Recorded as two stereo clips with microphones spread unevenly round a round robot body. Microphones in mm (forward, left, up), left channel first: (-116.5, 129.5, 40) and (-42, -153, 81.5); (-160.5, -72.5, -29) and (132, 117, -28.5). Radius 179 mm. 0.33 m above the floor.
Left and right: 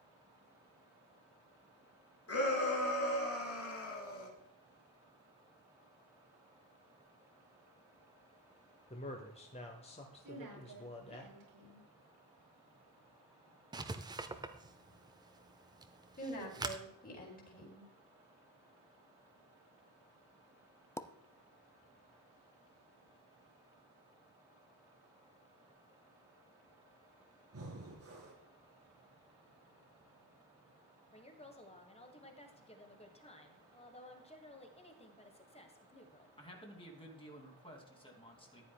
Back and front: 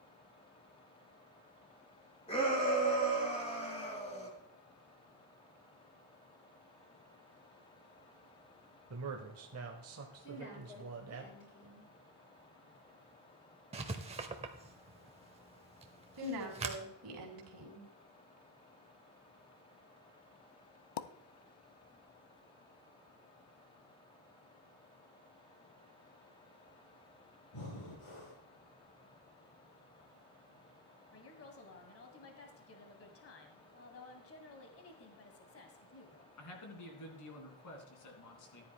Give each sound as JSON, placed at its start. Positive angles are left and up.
{"t": 2.3, "sound": "a shout", "azimuth_deg": 140, "distance_m": 5.5}
{"t": 8.9, "sound": "a man speaking", "azimuth_deg": 55, "distance_m": 1.1}
{"t": 10.2, "sound": "a woman speaking", "azimuth_deg": -90, "distance_m": 6.5}
{"t": 13.7, "sound": "writing", "azimuth_deg": 0, "distance_m": 0.9}
{"t": 16.2, "sound": "a woman speaking", "azimuth_deg": 50, "distance_m": 3.0}
{"t": 21.0, "sound": "a pop", "azimuth_deg": -175, "distance_m": 0.6}
{"t": 27.5, "sound": "breathing", "azimuth_deg": -115, "distance_m": 3.5}
{"t": 31.1, "sound": "a woman speaking", "azimuth_deg": 165, "distance_m": 1.9}
{"t": 36.4, "sound": "a man speaking", "azimuth_deg": 175, "distance_m": 3.0}